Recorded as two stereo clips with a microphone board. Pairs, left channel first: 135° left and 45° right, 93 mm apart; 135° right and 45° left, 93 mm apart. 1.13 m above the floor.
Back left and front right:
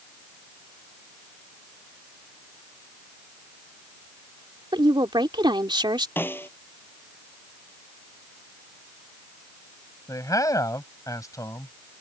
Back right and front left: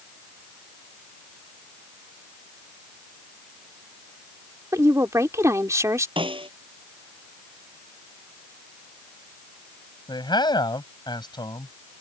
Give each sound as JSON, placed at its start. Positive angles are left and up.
{"t": 4.7, "sound": "a woman speaking", "azimuth_deg": -10}
{"t": 6.2, "sound": "a snare drum", "azimuth_deg": 70}
{"t": 10.1, "sound": "a man speaking", "azimuth_deg": -175}